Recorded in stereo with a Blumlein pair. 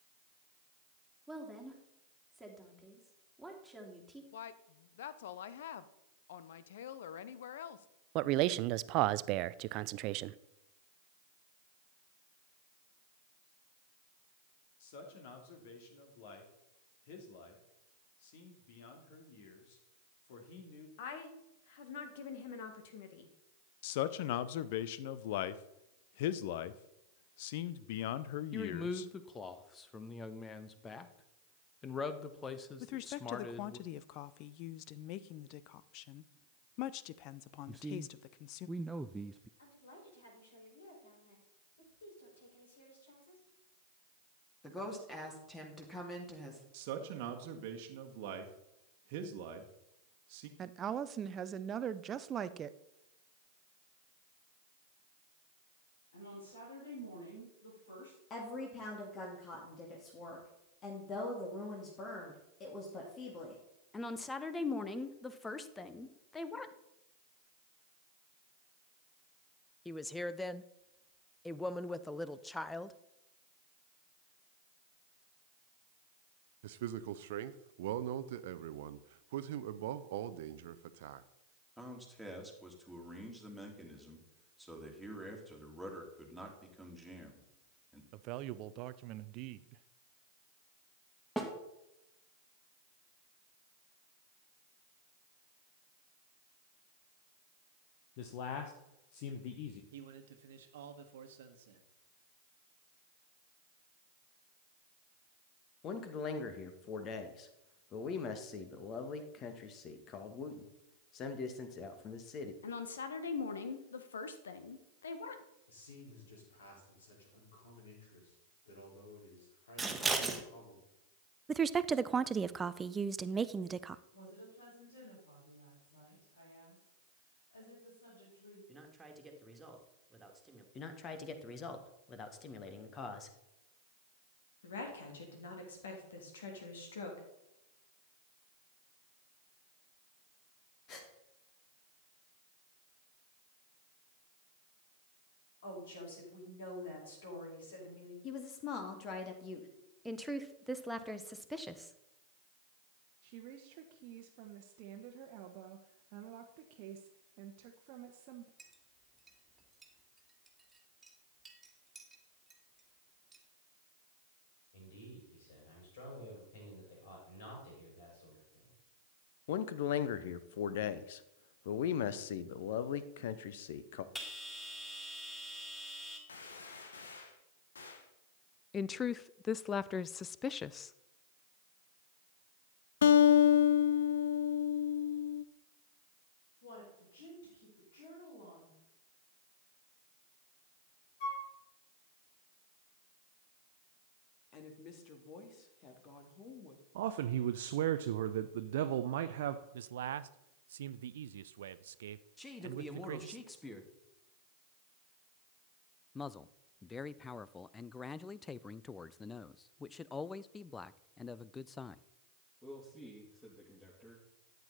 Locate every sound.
1.3 s a woman speaking: straight ahead, 3 m
4.3 s a woman speaking: 60° left, 0.8 m
8.2 s a man speaking: 40° right, 0.5 m
14.8 s a man speaking: 50° left, 2.5 m
21.0 s a woman speaking: 50° left, 1.9 m
23.8 s a man speaking: 50° left, 0.7 m
28.5 s a man speaking: 20° left, 1.2 m
32.8 s a woman speaking: 40° left, 0.6 m
37.7 s a man speaking: 5° right, 0.5 m
39.6 s a woman speaking: 65° left, 5.5 m
44.6 s a woman speaking: 15° left, 2.5 m
46.7 s a man speaking: 50° right, 1.4 m
50.6 s a woman speaking: 25° right, 0.7 m
56.1 s a woman speaking: 70° left, 5.5 m
58.3 s a woman speaking: 30° left, 2.5 m
63.9 s a woman speaking: 15° left, 1.1 m
69.8 s a woman speaking: 5° left, 0.7 m
76.6 s a man speaking: 55° right, 0.8 m
81.8 s a man speaking: straight ahead, 3 m
88.1 s a man speaking: 40° right, 0.7 m
91.4 s a snare drum: 5° left, 2.5 m
98.2 s a man speaking: 45° left, 1.1 m
99.9 s a man speaking: 60° right, 1.5 m
105.8 s a man speaking: 35° left, 1.8 m
112.6 s a woman speaking: 65° left, 1.5 m
115.7 s a man speaking: 65° left, 5 m
119.8 s scissors: 5° right, 2.0 m
121.5 s a woman speaking: 15° right, 0.7 m
124.1 s a woman speaking: 70° left, 6 m
128.7 s a man speaking: 10° right, 2.5 m
130.8 s a man speaking: 30° left, 1.8 m
134.6 s a woman speaking: 65° left, 3 m
140.9 s a gasp: 35° left, 2.5 m
145.6 s a woman speaking: 65° left, 6 m
148.2 s a woman speaking: 35° left, 2 m
150.1 s a woman speaking: straight ahead, 1.2 m
153.2 s a woman speaking: 45° right, 1.2 m
158.6 s a clink: 10° right, 2.5 m
164.7 s a man speaking: 60° left, 5.5 m
169.5 s a man speaking: 55° left, 0.8 m
174.2 s a bell: 10° left, 4.5 m
176.3 s a gunshot: 70° left, 1.3 m
178.7 s a woman speaking: 25° left, 0.5 m
183.0 s a guitar: 65° left, 0.5 m
186.6 s a woman speaking: 60° left, 5.5 m
191.2 s a flute: 50° left, 5 m
194.5 s a woman speaking: 35° left, 2.5 m
196.9 s a man speaking: 55° right, 0.6 m
199.7 s a man speaking: 60° right, 0.5 m
202.4 s a man speaking: 10° left, 1.9 m
206.2 s a man speaking: 15° left, 0.5 m
212.6 s a man speaking: 10° left, 3 m